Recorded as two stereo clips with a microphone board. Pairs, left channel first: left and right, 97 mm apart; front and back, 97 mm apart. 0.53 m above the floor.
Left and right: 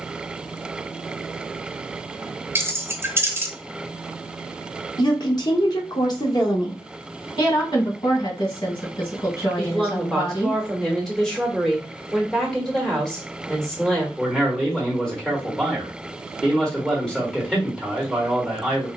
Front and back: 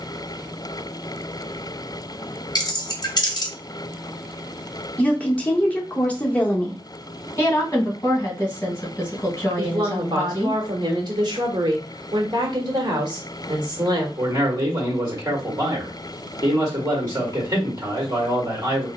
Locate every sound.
2.5 s keys jangling: 30° right, 0.6 m
5.0 s a woman speaking: 70° left, 0.9 m
7.4 s a woman speaking: 60° left, 1.9 m
9.6 s a woman speaking: 175° left, 1.1 m
14.2 s a man speaking: 170° left, 1.4 m